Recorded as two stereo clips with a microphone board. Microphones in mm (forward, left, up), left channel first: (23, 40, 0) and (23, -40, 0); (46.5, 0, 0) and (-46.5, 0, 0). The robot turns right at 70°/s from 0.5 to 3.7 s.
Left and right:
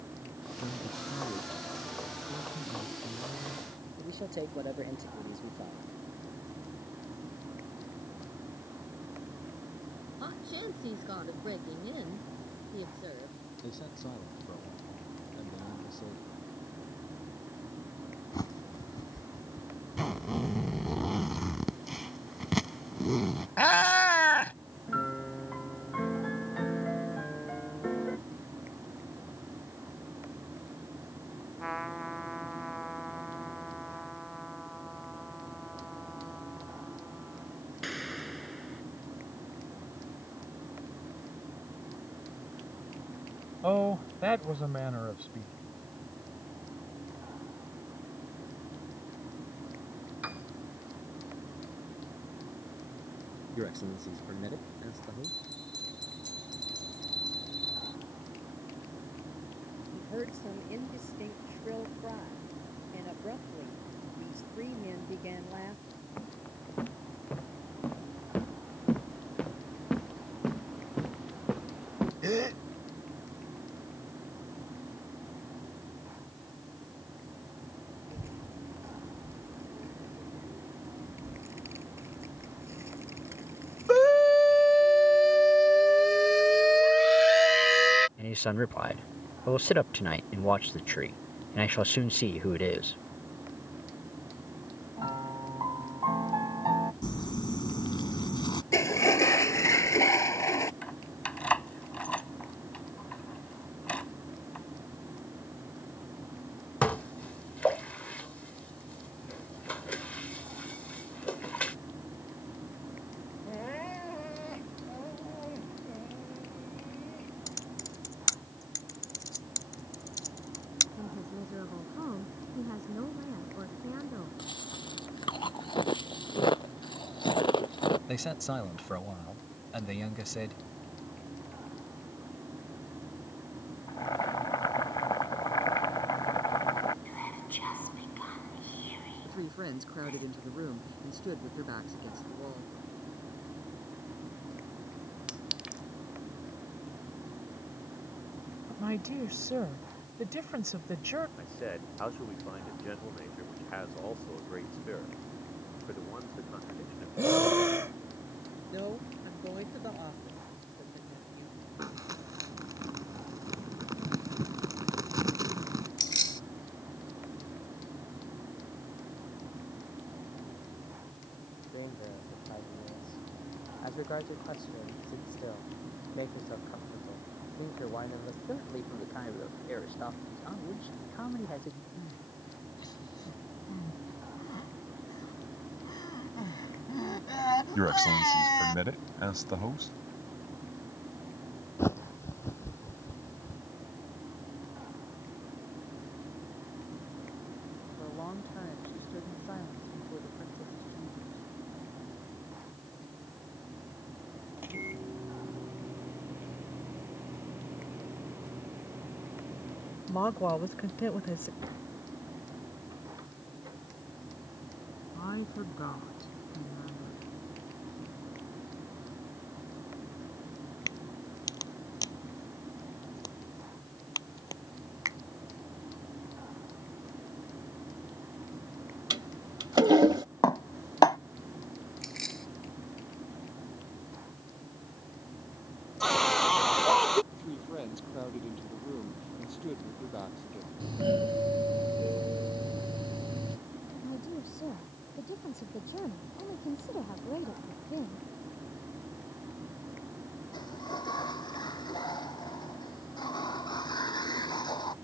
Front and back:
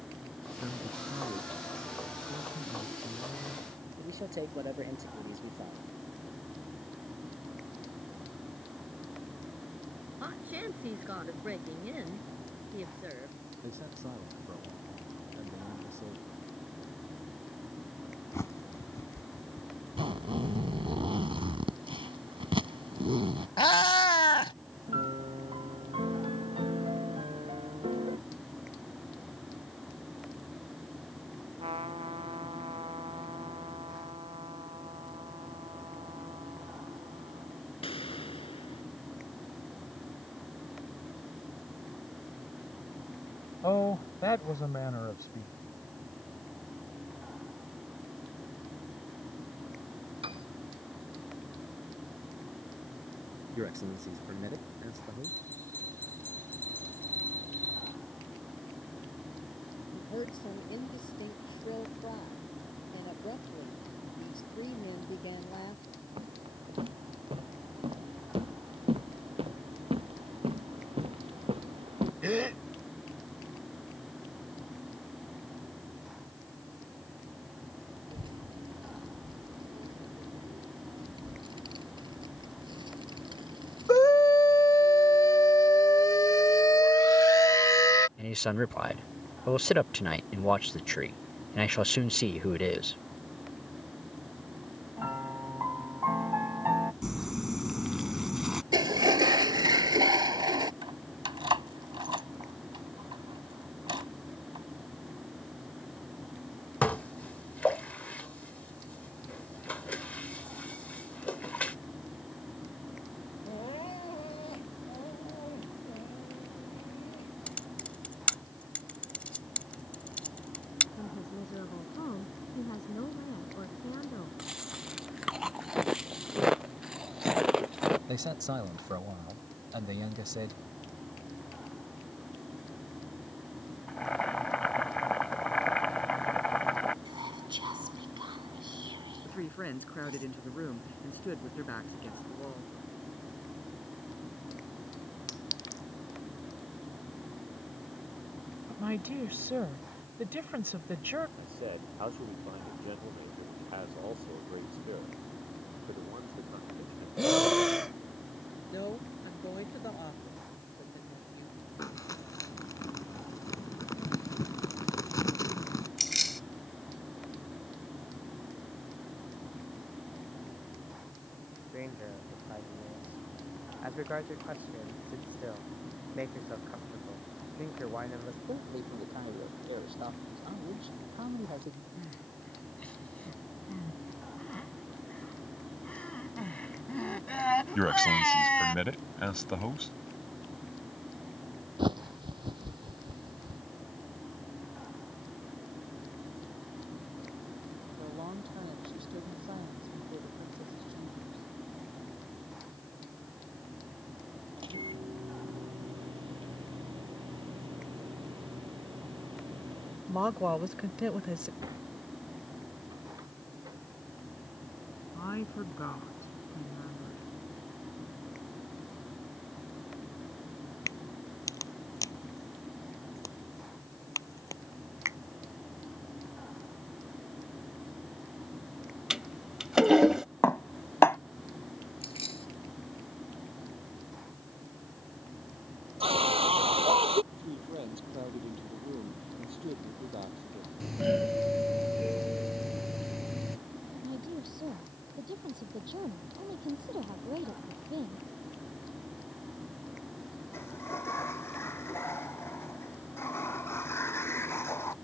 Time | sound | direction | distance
0.6 | a man speaking | 95° left | ?
4.0 | a man speaking | 125° right | ?
10.2 | a woman speaking | 105° right | ?
13.6 | a man speaking | 120° left | ?
18.3 | a bird | 60° left | ?
20.0 | a zipper | 175° right | ?
23.6 | a cat meowing | 20° left | ?
24.9 | a piano | 175° left | ?
31.6 | a trumpet | 175° right | ?
37.8 | an explosion | straight ahead | ?
43.6 | a man speaking | 25° right | ?
50.2 | a piano | 160° right | ?
53.5 | a man speaking | 125° right | ?
55.2 | a bell | 70° right | ?
59.9 | a woman speaking | 35° right | ?
66.1 | footsteps | 155° left | ?
72.2 | a gasp | 110° right | ?
78.1 | a child speaking | 145° right | ?
83.9 | a scream | straight ahead | ?
88.2 | a man speaking | 75° left | ?
95.0 | a piano | 115° right | ?
97.0 | crumpling | 95° left | ?
98.7 | a sliding door | 135° left | ?
100.8 | keys jangling | 160° left | ?
106.8 | dishes clattering | 50° left | ?
113.5 | crying | 15° left | ?
117.5 | typing on a keyboard | 75° left | ?
121.0 | a woman speaking | 40° right | ?
124.4 | chewing | 100° left | ?
128.1 | a man speaking | straight behind | ?
133.9 | boiling | 80° left | ?
137.1 | whispering | 155° left | ?
139.2 | a woman speaking | 70° right | ?
145.3 | a clink | 20° right | ?
148.7 | a woman speaking | 120° right | ?
151.4 | a man speaking | 165° left | ?
157.2 | breathing | 100° right | ?
158.7 | a woman speaking | 50° right | ?
161.8 | crumpling | 50° right | ?
166.0 | keys jangling | 90° left | ?
171.7 | a man speaking | 105° left | ?
178.5 | a man speaking | 160° left | ?
182.0 | crying | 75° left | ?
187.8 | a man speaking | 80° right | ?
191.8 | a bird | 145° left | ?
198.0 | a woman speaking | 155° left | ?
204.6 | a microwave | 155° right | ?
210.1 | a woman speaking | 110° left | ?
211.6 | a sliding door | 130° right | ?
215.1 | a woman speaking | 60° left | ?
220.9 | a crack | 55° left | ?
225.1 | a finger snap | 125° right | ?
229.1 | a toilet flushing | 95° right | ?
230.4 | dishes clattering | 65° left | ?
232.0 | keys jangling | 5° left | ?
236.0 | a scream | 175° left | ?
237.3 | a woman speaking | straight behind | ?
240.8 | a doorbell | 95° right | ?
243.9 | a woman speaking | 140° left | ?
250.5 | a sliding door | 65° left | ?